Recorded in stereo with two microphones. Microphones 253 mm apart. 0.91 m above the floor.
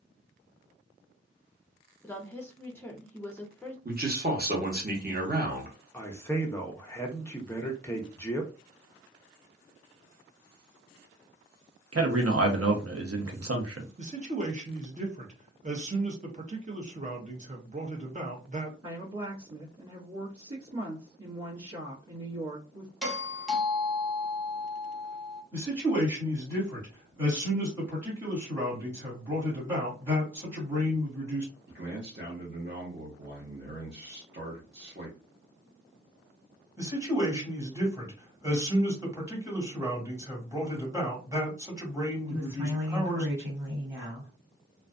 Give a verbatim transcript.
But on his return, he was at first... We just saw someone sneaking around. I say, though, hadn't you better take Jip? Katerina Ivanovna is in consumption. The situation is different. As soon as the particular surroundings have brought it about, that... I am a blacksmith and have worked six months in one shop in New York with... The situation is different. As soon as the particular surroundings have brought it about, that such a brain with reduced... Glanced down at an envelope lying there and started slightly. The situation is different. As soon as the particular surroundings have brought it about, that such a brain with reduced powers... Smiling encouragingly now.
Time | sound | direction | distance
2.0 | a woman speaking | 10° left (ahead or behind) | 0.7 m
3.9 | a man speaking | 35° right (ahead or behind) | 0.9 m
5.9 | a man speaking | 10° left (ahead or behind) | 0.7 m
11.9 | a man speaking | 65° right (ahead or behind) | 0.7 m
14.0 | a man speaking | 30° right (ahead or behind) | 0.6 m
18.8 | a woman speaking | 60° right (ahead or behind) | 1.0 m
23.0 | a doorbell | centre (ahead or behind) | 0.9 m
25.5 | a man speaking | 25° right (ahead or behind) | 1.8 m
31.7 | a man speaking | 45° right (ahead or behind) | 0.9 m
36.8 | a man speaking | 10° right (ahead or behind) | 1.2 m
42.3 | a woman speaking | 20° right (ahead or behind) | 1.8 m